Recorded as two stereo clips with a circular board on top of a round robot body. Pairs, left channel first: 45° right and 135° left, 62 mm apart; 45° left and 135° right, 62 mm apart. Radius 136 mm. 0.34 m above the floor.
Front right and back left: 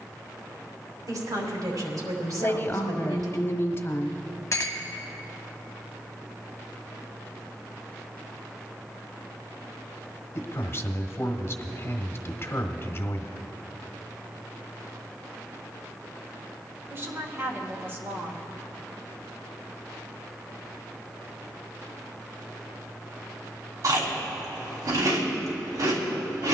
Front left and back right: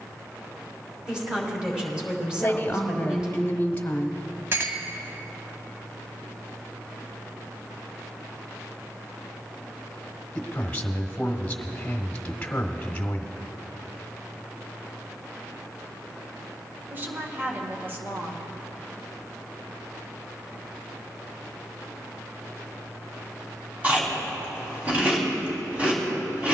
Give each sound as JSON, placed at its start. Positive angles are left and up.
{"t": 1.1, "sound": "a woman speaking", "azimuth_deg": 150, "distance_m": 2.5}
{"t": 2.4, "sound": "a woman speaking", "azimuth_deg": -10, "distance_m": 1.2}
{"t": 4.5, "sound": "a clink", "azimuth_deg": -85, "distance_m": 1.3}
{"t": 10.3, "sound": "a man speaking", "azimuth_deg": -20, "distance_m": 1.4}
{"t": 16.9, "sound": "a woman speaking", "azimuth_deg": 180, "distance_m": 1.8}
{"t": 23.8, "sound": "chewing", "azimuth_deg": 160, "distance_m": 2.5}